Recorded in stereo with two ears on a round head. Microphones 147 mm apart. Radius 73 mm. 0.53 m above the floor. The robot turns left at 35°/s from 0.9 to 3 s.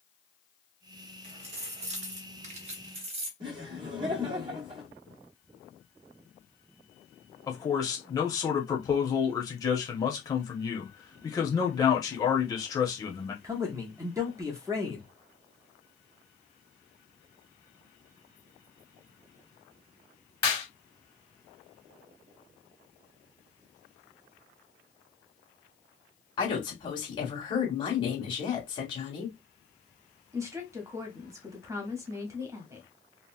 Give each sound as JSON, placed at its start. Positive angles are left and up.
{"t": 1.2, "sound": "keys jangling", "azimuth_deg": -55, "distance_m": 0.7}
{"t": 3.4, "sound": "laughter", "side_deg": -30, "distance_m": 1.2}
{"t": 7.5, "sound": "a man speaking", "side_deg": 20, "distance_m": 0.9}
{"t": 13.4, "sound": "a man speaking", "side_deg": -20, "distance_m": 0.8}
{"t": 20.4, "sound": "a clap", "side_deg": 30, "distance_m": 1.6}
{"t": 26.4, "sound": "a woman speaking", "side_deg": 30, "distance_m": 1.6}
{"t": 30.3, "sound": "a woman speaking", "side_deg": -20, "distance_m": 0.9}